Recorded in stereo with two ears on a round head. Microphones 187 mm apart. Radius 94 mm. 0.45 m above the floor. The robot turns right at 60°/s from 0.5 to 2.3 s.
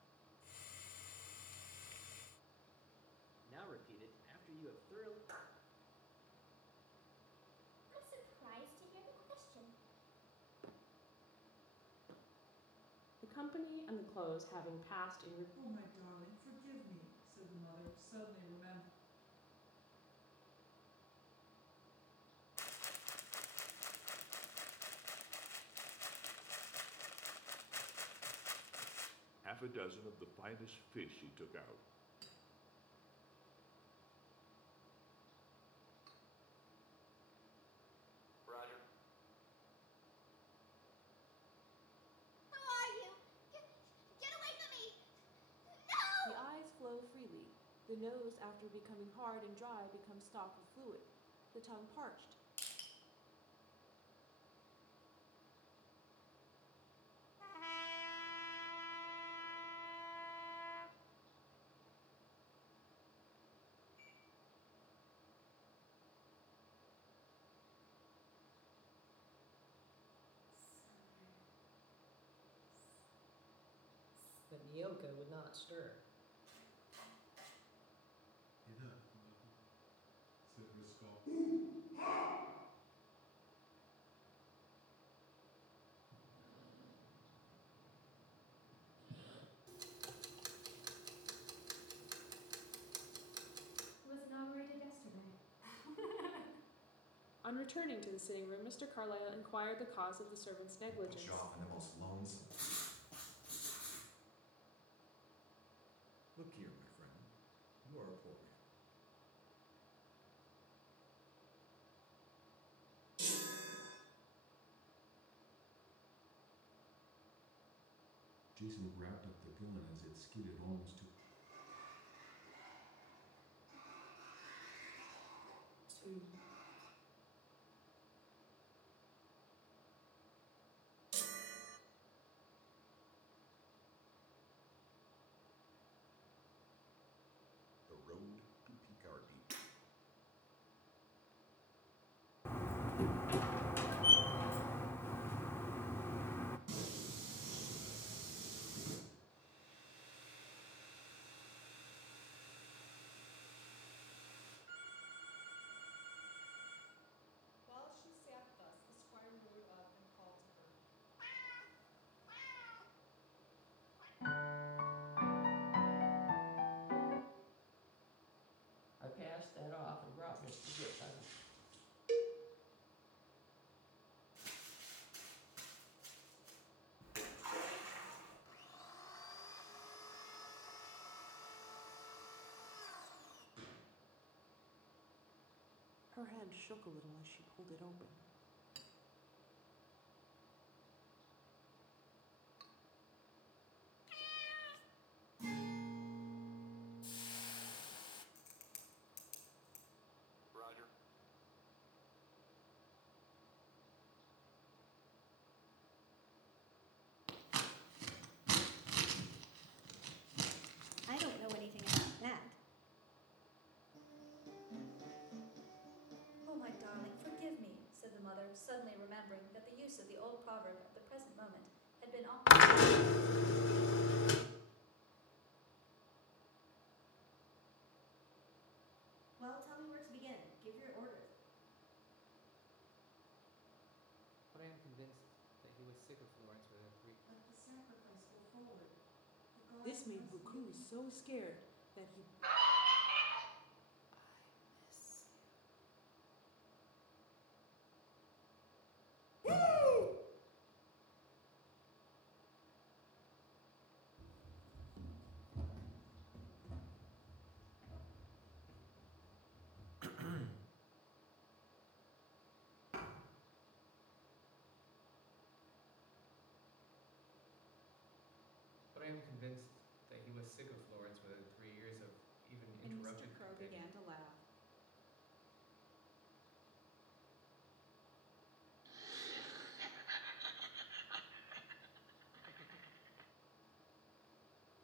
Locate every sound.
3.5 s a man speaking: 5° right (ahead or behind), 0.9 m
5.3 s a clap: 40° right (ahead or behind), 6 m
7.9 s a woman speaking: 40° right (ahead or behind), 1.5 m
10.6 s footsteps: 60° right (ahead or behind), 0.8 m; by 12.2 s 75° right (ahead or behind), 1.6 m
13.2 s a woman speaking: 20° left (ahead or behind), 0.8 m
15.6 s a woman speaking: 50° right (ahead or behind), 6 m
17.9 s tapping: 25° left (ahead or behind), 0.5 m
22.6 s a rattle: 15° left (ahead or behind), 0.5 m
29.4 s a man speaking: 5° right (ahead or behind), 0.7 m
32.2 s a clink: 80° right, 3 m
38.5 s a man speaking: 10° left (ahead or behind), 2.0 m
42.5 s a shout: 20° left (ahead or behind), 0.8 m
46.2 s a woman speaking: 20° right (ahead or behind), 0.9 m
52.6 s crushing: 10° left (ahead or behind), 1.5 m
57.4 s a trumpet: 15° left (ahead or behind), 0.8 m
64.0 s a microwave: 20° left (ahead or behind), 4.5 m
70.5 s whispering: 45° right (ahead or behind), 6.5 m
74.5 s a man speaking: 25° right (ahead or behind), 1.6 m
76.5 s chopping: 50° right (ahead or behind), 4.5 m
78.7 s a man speaking: 35° right (ahead or behind), 4.5 m
81.3 s a shout: 45° left (ahead or behind), 1.1 m
86.1 s breathing: 65° right (ahead or behind), 3.5 m
89.7 s ticking: 20° right (ahead or behind), 1.1 m
94.0 s a woman speaking: 55° left (ahead or behind), 2 m
95.6 s laughter: 15° left (ahead or behind), 1.8 m
97.4 s a woman speaking: 25° left (ahead or behind), 0.8 m
100.9 s a man speaking: 65° left (ahead or behind), 3 m
102.5 s writing: 5° left (ahead or behind), 4 m
106.4 s a man speaking: 45° right (ahead or behind), 1.4 m
113.2 s a chime: 25° right (ahead or behind), 4.5 m
118.6 s a man speaking: 60° right (ahead or behind), 3.5 m
121.2 s a sliding door: 45° right (ahead or behind), 6 m
125.9 s a woman speaking: 30° right (ahead or behind), 1.9 m
131.1 s a chime: 60° right (ahead or behind), 0.6 m
137.9 s a man speaking: 20° right (ahead or behind), 1.2 m
139.5 s breaking glass: 40° right (ahead or behind), 5.5 m
142.4 s a door slam: 10° left (ahead or behind), 0.5 m
146.7 s singing: 70° right (ahead or behind), 3 m
149.3 s a hair dryer: 30° right (ahead or behind), 5.5 m
154.7 s a phone ringing: 25° right (ahead or behind), 4.5 m
157.7 s a woman speaking: 40° left (ahead or behind), 1.8 m
161.2 s a cat meowing: 20° left (ahead or behind), 0.8 m
164.2 s a piano: 55° left (ahead or behind), 0.7 m
169.0 s a woman speaking: 5° left (ahead or behind), 2.5 m
170.3 s a splash: 60° right (ahead or behind), 5 m
172.1 s a cowbell: 40° right (ahead or behind), 1.6 m
174.3 s crumpling: 20° right (ahead or behind), 4.5 m
177.0 s a splash: 15° right (ahead or behind), 4 m
178.4 s a blender: 20° left (ahead or behind), 0.9 m
183.6 s a gunshot: 25° right (ahead or behind), 2.5 m
186.1 s a woman speaking: 15° right (ahead or behind), 0.7 m
188.8 s a clink: 30° right (ahead or behind), 1.3 m
194.1 s a cat meowing: 60° left (ahead or behind), 0.6 m
195.4 s a guitar: 20° right (ahead or behind), 5 m
197.0 s frying: 25° left (ahead or behind), 0.5 m
198.3 s a crack: 55° left (ahead or behind), 1.7 m
200.5 s a man speaking: 20° right (ahead or behind), 0.7 m
207.3 s scissors: 85° right, 1.2 m
211.1 s a woman speaking: 35° right (ahead or behind), 0.8 m
213.9 s a guitar: 20° right (ahead or behind), 3 m
216.5 s a woman speaking: 40° right (ahead or behind), 2.5 m
222.5 s a drill: 65° left (ahead or behind), 0.7 m
229.4 s a woman speaking: 30° right (ahead or behind), 3 m
234.5 s a man speaking: 20° right (ahead or behind), 1.1 m
237.2 s a woman speaking: 65° right (ahead or behind), 3 m
239.8 s a woman speaking: 25° left (ahead or behind), 1.0 m
242.4 s a scream: 50° right (ahead or behind), 4 m
244.1 s whispering: 20° left (ahead or behind), 1.5 m
249.4 s a shout: 45° left (ahead or behind), 1.6 m
254.2 s running footsteps: 70° right (ahead or behind), 1.2 m; by 259.9 s 15° left (ahead or behind), 5 m
260.0 s throat clearing: 75° right (ahead or behind), 1.0 m
262.9 s a thud: 45° right (ahead or behind), 5.5 m
268.9 s a man speaking: 50° right (ahead or behind), 2.5 m
272.8 s a woman speaking: 25° right (ahead or behind), 1.0 m
278.9 s laughter: 15° right (ahead or behind), 0.8 m